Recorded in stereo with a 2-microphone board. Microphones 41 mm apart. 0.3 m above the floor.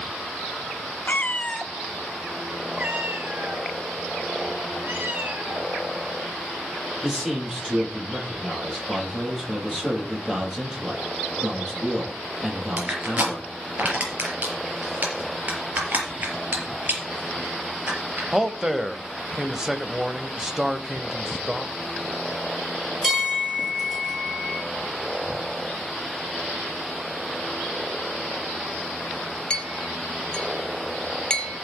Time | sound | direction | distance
1.1 | a cat meowing | 50° left (ahead or behind) | 0.6 m
7.0 | a man speaking | 10° right (ahead or behind) | 7.5 m
12.8 | crushing | 40° right (ahead or behind) | 4.5 m
18.3 | a man speaking | 15° right (ahead or behind) | 1.1 m
23.0 | a bell | 5° right (ahead or behind) | 5 m
29.5 | a clink | 20° left (ahead or behind) | 1.4 m